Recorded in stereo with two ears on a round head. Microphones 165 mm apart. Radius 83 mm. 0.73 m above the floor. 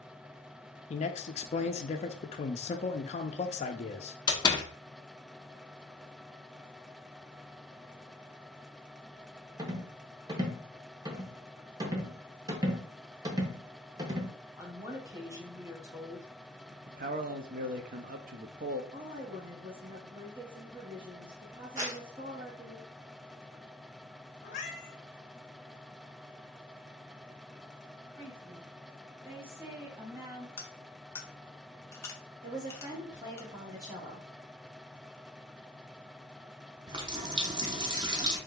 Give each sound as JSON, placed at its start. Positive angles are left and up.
{"t": 0.9, "sound": "a man speaking", "side_deg": 35, "distance_m": 0.5}
{"t": 4.3, "sound": "a door slam", "side_deg": 25, "distance_m": 0.7}
{"t": 9.6, "sound": "a rattle", "side_deg": -20, "distance_m": 0.7}
{"t": 14.6, "sound": "a woman speaking", "side_deg": -15, "distance_m": 1.0}
{"t": 16.9, "sound": "a man speaking", "side_deg": -50, "distance_m": 0.6}
{"t": 18.9, "sound": "a woman speaking", "side_deg": -30, "distance_m": 1.1}
{"t": 21.8, "sound": "a clap", "side_deg": -40, "distance_m": 2.0}
{"t": 24.4, "sound": "a cat meowing", "side_deg": 45, "distance_m": 1.1}
{"t": 28.2, "sound": "a woman speaking", "side_deg": -15, "distance_m": 2.0}
{"t": 30.6, "sound": "cutlery clinking", "side_deg": 15, "distance_m": 0.8}
{"t": 32.4, "sound": "a woman speaking", "side_deg": -20, "distance_m": 1.1}
{"t": 36.9, "sound": "a running tap", "side_deg": -25, "distance_m": 0.8}